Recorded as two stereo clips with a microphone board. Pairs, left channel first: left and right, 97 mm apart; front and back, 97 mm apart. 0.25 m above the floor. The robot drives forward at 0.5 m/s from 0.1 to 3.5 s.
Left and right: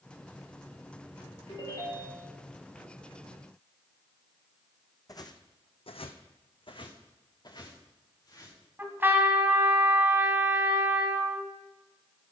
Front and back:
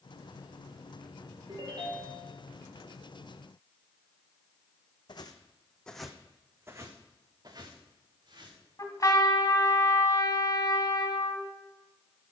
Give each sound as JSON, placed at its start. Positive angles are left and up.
{"t": 1.5, "sound": "a ringtone", "azimuth_deg": 140, "distance_m": 3.5}
{"t": 5.1, "sound": "footsteps", "azimuth_deg": 40, "distance_m": 1.0}
{"t": 8.8, "sound": "a trumpet", "azimuth_deg": -30, "distance_m": 1.9}